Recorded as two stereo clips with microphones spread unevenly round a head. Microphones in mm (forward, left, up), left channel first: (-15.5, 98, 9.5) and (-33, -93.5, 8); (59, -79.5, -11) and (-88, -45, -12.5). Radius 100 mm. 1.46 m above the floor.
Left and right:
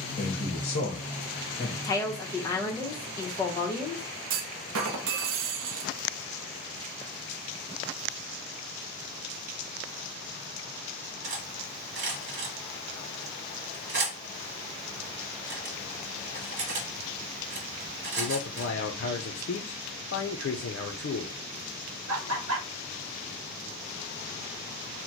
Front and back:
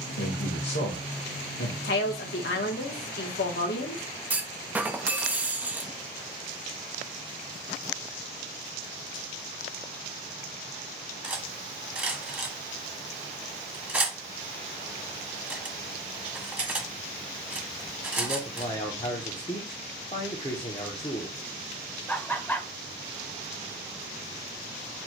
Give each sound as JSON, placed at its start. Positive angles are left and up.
{"t": 0.2, "sound": "a man speaking", "azimuth_deg": 25, "distance_m": 1.2}
{"t": 1.8, "sound": "a woman speaking", "azimuth_deg": 10, "distance_m": 1.0}
{"t": 4.3, "sound": "a clunk", "azimuth_deg": -110, "distance_m": 0.6}
{"t": 11.2, "sound": "cutlery clinking", "azimuth_deg": -115, "distance_m": 1.5}
{"t": 18.2, "sound": "a man speaking", "azimuth_deg": 50, "distance_m": 0.6}
{"t": 22.1, "sound": "laughter", "azimuth_deg": -100, "distance_m": 1.0}